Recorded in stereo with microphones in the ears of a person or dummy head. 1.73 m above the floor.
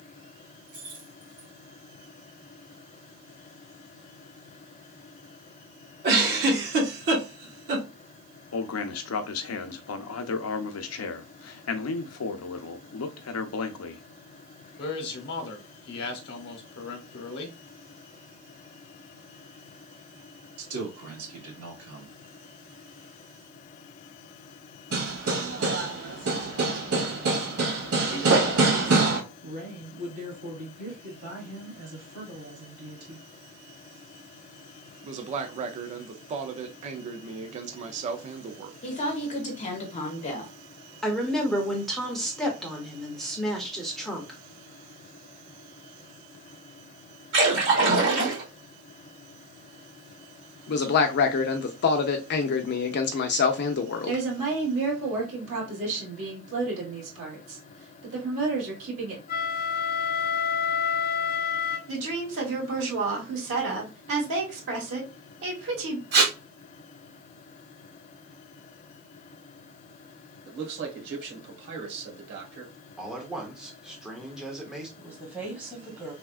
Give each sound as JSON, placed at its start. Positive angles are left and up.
{"t": 0.7, "sound": "keys jangling", "side_deg": -65, "distance_m": 2.5}
{"t": 6.0, "sound": "a giggle", "side_deg": -60, "distance_m": 1.3}
{"t": 8.5, "sound": "a man speaking", "side_deg": 80, "distance_m": 0.5}
{"t": 14.8, "sound": "a man speaking", "side_deg": 65, "distance_m": 0.9}
{"t": 20.6, "sound": "a man speaking", "side_deg": -80, "distance_m": 2.0}
{"t": 24.9, "sound": "hammering", "side_deg": -75, "distance_m": 2.0}
{"t": 29.4, "sound": "a woman speaking", "side_deg": -75, "distance_m": 2.5}
{"t": 35.0, "sound": "a man speaking", "side_deg": -40, "distance_m": 0.5}
{"t": 38.8, "sound": "a woman speaking", "side_deg": 40, "distance_m": 0.9}
{"t": 41.0, "sound": "a woman speaking", "side_deg": 0, "distance_m": 1.0}
{"t": 47.3, "sound": "a splash", "side_deg": -65, "distance_m": 2.0}
{"t": 50.7, "sound": "a man speaking", "side_deg": 60, "distance_m": 0.5}
{"t": 54.1, "sound": "a woman speaking", "side_deg": -80, "distance_m": 1.9}
{"t": 59.3, "sound": "a flute", "side_deg": 50, "distance_m": 0.8}
{"t": 61.9, "sound": "a woman speaking", "side_deg": -80, "distance_m": 1.9}
{"t": 66.1, "sound": "tape being pulled", "side_deg": -60, "distance_m": 1.5}
{"t": 70.5, "sound": "a man speaking", "side_deg": -65, "distance_m": 1.4}
{"t": 73.0, "sound": "a man speaking", "side_deg": -5, "distance_m": 1.0}
{"t": 75.0, "sound": "a woman speaking", "side_deg": -15, "distance_m": 0.8}